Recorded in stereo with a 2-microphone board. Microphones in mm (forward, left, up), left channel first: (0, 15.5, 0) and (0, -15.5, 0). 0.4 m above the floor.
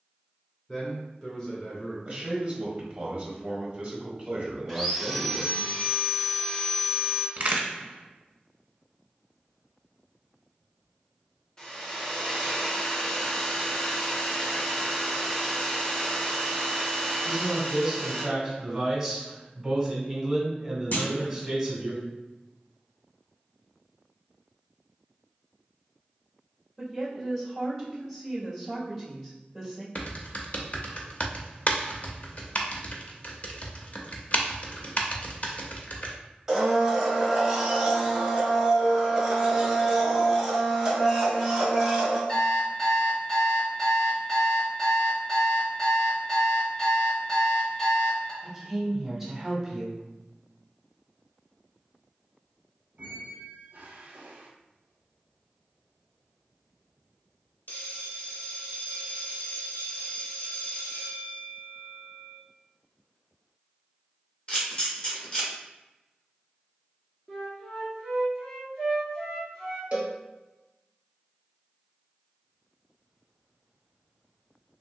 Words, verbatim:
Then there was a A divergence. shave is looked upon as a form of physical pleasure and not genuine. Islam hits and cracked divides both in England and the northern states of Europe. But yet it is hard to conceive that Socrates, the same I came here to help you.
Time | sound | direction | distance
0.7 | a man speaking | 20° left (ahead or behind) | 1.4 m
2.0 | a man speaking | 30° right (ahead or behind) | 1.0 m
4.7 | sawing | 5° left (ahead or behind) | 0.9 m
7.4 | a crack | 45° right (ahead or behind) | 0.7 m
11.6 | a hair dryer | 20° left (ahead or behind) | 0.8 m
17.2 | a man speaking | 5° right (ahead or behind) | 1.2 m
20.9 | a clunk | 55° left (ahead or behind) | 0.9 m
26.8 | a woman speaking | centre (ahead or behind) | 1.6 m
29.9 | typing on a keyboard | 50° left (ahead or behind) | 0.5 m
36.5 | a blender | 15° right (ahead or behind) | 1.1 m
42.3 | an alarm clock | 20° left (ahead or behind) | 0.8 m
48.4 | a woman speaking | 5° right (ahead or behind) | 1.1 m
53.0 | a squeak | 60° right (ahead or behind) | 0.7 m
57.7 | a bell | 65° left (ahead or behind) | 0.5 m
64.5 | a camera shutter | 30° left (ahead or behind) | 1.2 m
67.3 | a flute | 10° left (ahead or behind) | 1.4 m
69.9 | a cowbell | 35° right (ahead or behind) | 1.1 m